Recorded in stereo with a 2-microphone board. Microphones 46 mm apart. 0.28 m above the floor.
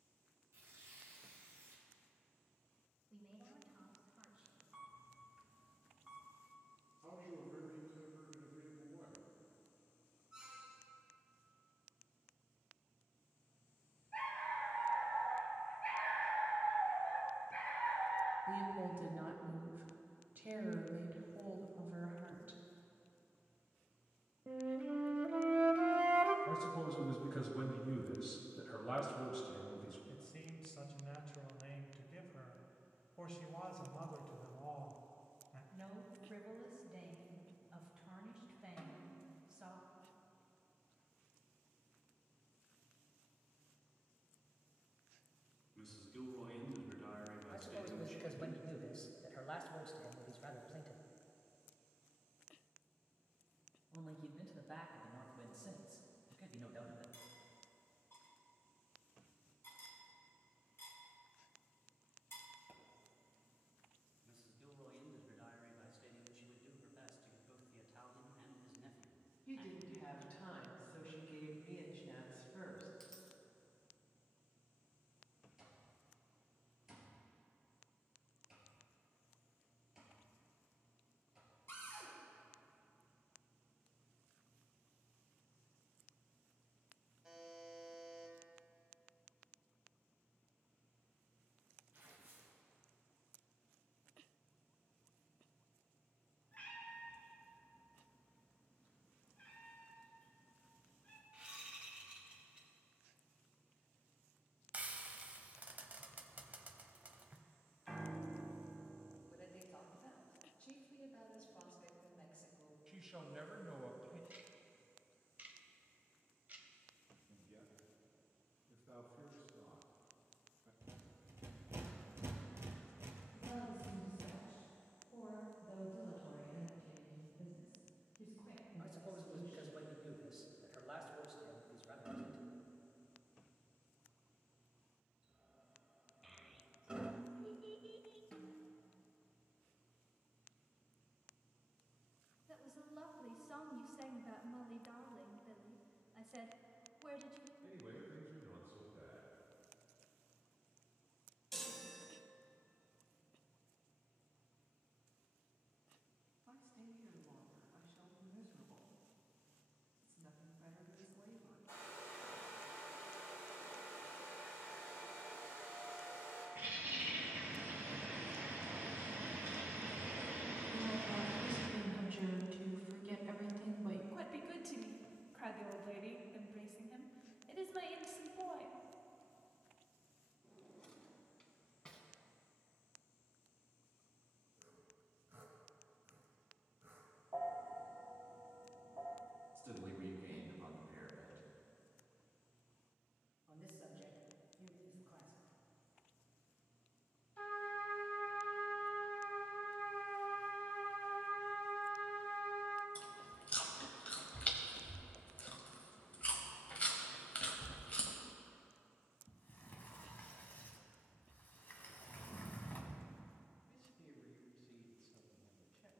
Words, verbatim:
We made our Tom's heart shape. I'll show very clever in a beautiful way. Leopold did not move. Terror laid hold of her heart. I suppose it was because Wendy knew this, that her last words to him were these. It seemed such a natural name to give her, for she was a mother to them all. And no frivolous dame of tarnished fame sought. Missus Gilroy ended her diary by I suppose it was because Wendy knew this, that her last words to him were these rather plaintive. Only he'd been to the back of the North Wind since. There could be no doubt of it. Missus Gilroy ended her diary by stating that she would do her best to get both the Italian and his nephew. You didn't have time, so she gave me a chance first. Chiefly about his prospect in Mexico. She shall never know a pinch. And yet, if thou fearest not, Well, it seems such, or, though dilatory in undertaking his business, he's quick. I suppose it was because Wendy knew this, that her last words to him were these rather plaintive. Song you sang about Molly Darling, Billy. I said, where did you... Anyway, things are not so bad. If I stay here longer, I shall be miserable. It's nothing better than slavery. Everything, but you quite be good to me, cried the old lady, embracing him. It is my innocent boy. Steadily regained upon the parapet. On this subject, youth is classic. Check.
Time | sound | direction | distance
0.5 | tearing paper | 75° right (ahead or behind) | 2.5 m
3.1 | a woman speaking | 25° right (ahead or behind) | 1.6 m
4.7 | a camera shutter | 15° right (ahead or behind) | 1.4 m
7.0 | a man speaking | 35° right (ahead or behind) | 3 m
10.3 | a squeak | 15° right (ahead or behind) | 0.9 m
14.1 | a dog barking | 25° left (ahead or behind) | 1.6 m
18.5 | a woman speaking | 45° right (ahead or behind) | 1.2 m
24.5 | a flute | 30° right (ahead or behind) | 0.5 m
26.4 | a man speaking | 10° left (ahead or behind) | 1.2 m
30.1 | a man speaking | 20° left (ahead or behind) | 1.1 m
35.7 | a woman speaking | 20° right (ahead or behind) | 1.6 m
38.8 | a snare drum | 20° left (ahead or behind) | 1.2 m
45.8 | a man speaking | centre (ahead or behind) | 2 m
47.5 | a man speaking | 20° left (ahead or behind) | 1.0 m
53.9 | a man speaking | centre (ahead or behind) | 1.4 m
57.1 | cutlery clinking | 60° left (ahead or behind) | 1.3 m
62.7 | a pop | 45° right (ahead or behind) | 1.4 m
64.2 | a man speaking | 10° right (ahead or behind) | 1.5 m
69.5 | a woman speaking | 30° left (ahead or behind) | 2 m
73.0 | a dropped coin | 10° left (ahead or behind) | 1.0 m
75.6 | an alarm clock | 10° right (ahead or behind) | 3 m
81.7 | a cupboard door | 65° left (ahead or behind) | 1.9 m
87.2 | a buzzer | 10° right (ahead or behind) | 1.4 m
91.9 | tearing paper | 40° right (ahead or behind) | 2.5 m
96.5 | a cat meowing | 35° left (ahead or behind) | 1.5 m
101.3 | a whoosh | 25° right (ahead or behind) | 1.7 m
104.7 | frying | 35° right (ahead or behind) | 0.7 m
107.9 | a piano | 5° left (ahead or behind) | 1.7 m
109.3 | a woman speaking | 30° left (ahead or behind) | 2 m
112.9 | a woman speaking | 10° right (ahead or behind) | 1.2 m
114.3 | ticking | 35° right (ahead or behind) | 0.8 m
117.3 | a man speaking | 55° right (ahead or behind) | 2.5 m
120.8 | a rattle | 70° right (ahead or behind) | 1.0 m
123.3 | a woman speaking | 70° left (ahead or behind) | 3 m
128.8 | a man speaking | 10° right (ahead or behind) | 1.6 m
132.1 | hammering | 20° right (ahead or behind) | 0.5 m
136.2 | a child speaking | centre (ahead or behind) | 0.6 m
138.3 | a snare drum | 15° left (ahead or behind) | 1.5 m
142.5 | a woman speaking | 10° right (ahead or behind) | 0.9 m
147.6 | a man speaking | 60° right (ahead or behind) | 3 m
151.5 | a chime | 5° left (ahead or behind) | 0.7 m
156.5 | a woman speaking | 55° right (ahead or behind) | 2.5 m
161.7 | a hair dryer | 65° left (ahead or behind) | 3 m
166.6 | a bird | 60° right (ahead or behind) | 2.5 m
170.7 | a woman speaking | 40° right (ahead or behind) | 2.0 m
174.1 | a woman speaking | 5° left (ahead or behind) | 1.3 m
180.4 | a drawer | 20° left (ahead or behind) | 1.2 m
184.6 | sawing | 55° right (ahead or behind) | 2.0 m
187.3 | a bell | 80° right | 2 m
189.6 | a man speaking | 55° right (ahead or behind) | 2.5 m
193.5 | a man speaking | 35° right (ahead or behind) | 2.5 m
197.4 | a trumpet | 35° left (ahead or behind) | 0.9 m
202.9 | chewing | 35° left (ahead or behind) | 1.0 m
209.3 | a sliding door | 45° left (ahead or behind) | 1.0 m
213.7 | a man speaking | 15° left (ahead or behind) | 1.9 m